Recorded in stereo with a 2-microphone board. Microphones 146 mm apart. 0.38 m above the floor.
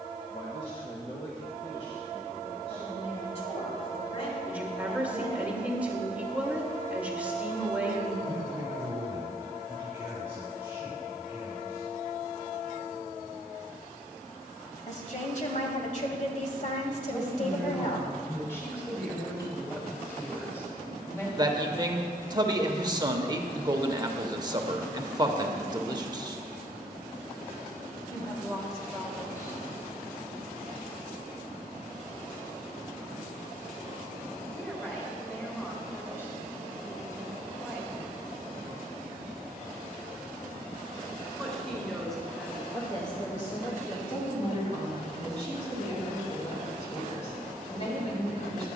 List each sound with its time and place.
0.3 s a man speaking: 40° left (ahead or behind), 1.7 m
2.7 s a woman speaking: 40° left (ahead or behind), 3.5 m
4.5 s a woman speaking: 10° right (ahead or behind), 1.4 m
8.2 s a man speaking: 15° right (ahead or behind), 3.5 m
14.9 s a woman speaking: 50° left (ahead or behind), 1.6 m
17.1 s a woman speaking: 15° left (ahead or behind), 3.5 m
21.4 s a man speaking: 25° right (ahead or behind), 0.8 m
28.1 s a woman speaking: 20° left (ahead or behind), 1.5 m
34.5 s a woman speaking: 15° left (ahead or behind), 3.5 m
41.4 s a woman speaking: centre (ahead or behind), 1.7 m
42.7 s a woman speaking: 25° left (ahead or behind), 1.6 m
44.1 s a woman speaking: 45° left (ahead or behind), 4 m